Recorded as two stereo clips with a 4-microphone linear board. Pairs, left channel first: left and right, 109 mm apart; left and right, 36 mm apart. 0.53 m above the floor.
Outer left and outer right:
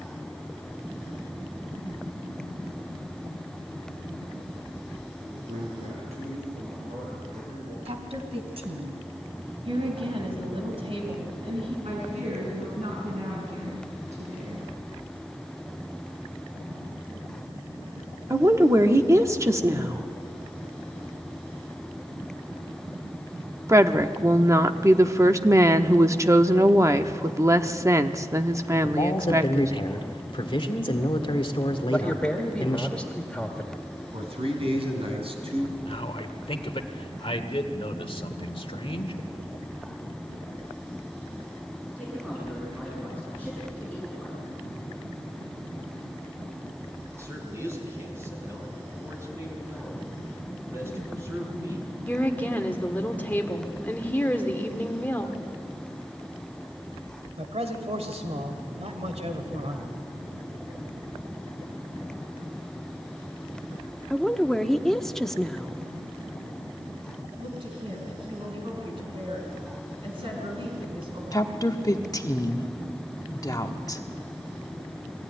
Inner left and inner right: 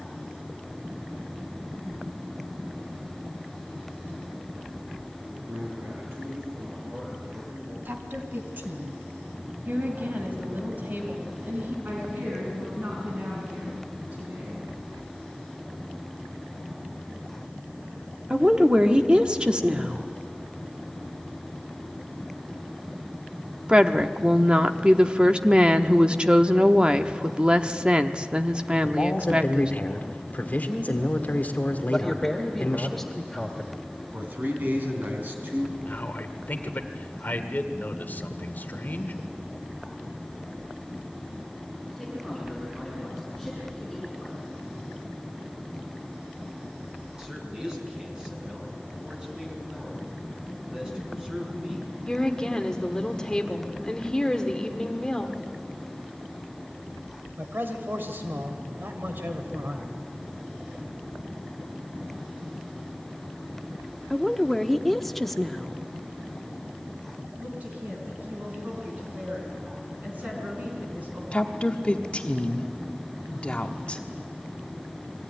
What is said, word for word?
Chapter fifteen. Here again is the little table, and I fear it will not be out here. I wonder where he is just now. Frederick will not be the first man who has chosen a wife with less sense than his family expected. Provisions and military stores laid Let your Barry be modestly confident. For three days and nights, two. Now I think of it, I did notice something strange. Certainly is the case, no. Words being found. As you observe me. Here again is the little table, and here is the evening meal. My present force is small, not much over four hundred. I wonder where he is just now. Chapter fifteen. Doubt.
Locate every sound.
5.2 s a man speaking: 75° right (ahead or behind), 10 m
7.8 s a woman speaking: 60° right (ahead or behind), 3 m
9.7 s a woman speaking: 55° right (ahead or behind), 3.5 m
11.8 s a woman speaking: 75° right (ahead or behind), 6 m
18.3 s a woman speaking: 25° right (ahead or behind), 1.0 m
23.7 s a woman speaking: 25° right (ahead or behind), 0.8 m
28.8 s a man speaking: 50° left (ahead or behind), 1.8 m
31.9 s a man speaking: 5° left (ahead or behind), 1.6 m
34.1 s a man speaking: 55° right (ahead or behind), 4 m
35.9 s a man speaking: 50° left (ahead or behind), 1.7 m
41.9 s a man speaking: 15° right (ahead or behind), 6 m
47.2 s a man speaking: 20° right (ahead or behind), 6 m
52.1 s a woman speaking: 15° left (ahead or behind), 1.8 m
57.4 s a man speaking: 65° right (ahead or behind), 2 m
64.1 s a woman speaking: 5° left (ahead or behind), 0.8 m
67.4 s a woman speaking: 45° right (ahead or behind), 5.5 m
71.3 s a woman speaking: 30° left (ahead or behind), 1.3 m